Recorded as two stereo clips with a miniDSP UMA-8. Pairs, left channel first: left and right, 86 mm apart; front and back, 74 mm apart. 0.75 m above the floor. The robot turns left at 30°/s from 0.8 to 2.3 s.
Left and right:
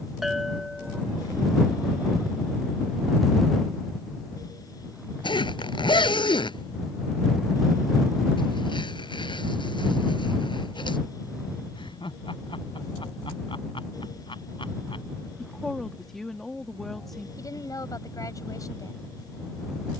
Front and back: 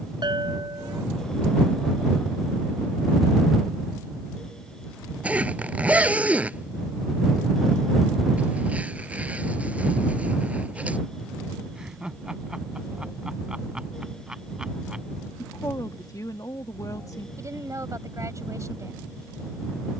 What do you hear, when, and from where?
0.2 s a bell: straight behind; by 1.0 s 175° left
5.2 s a zipper: 110° left
11.8 s laughter: 100° left
15.4 s a woman speaking: 5° left
17.4 s a woman speaking: 135° left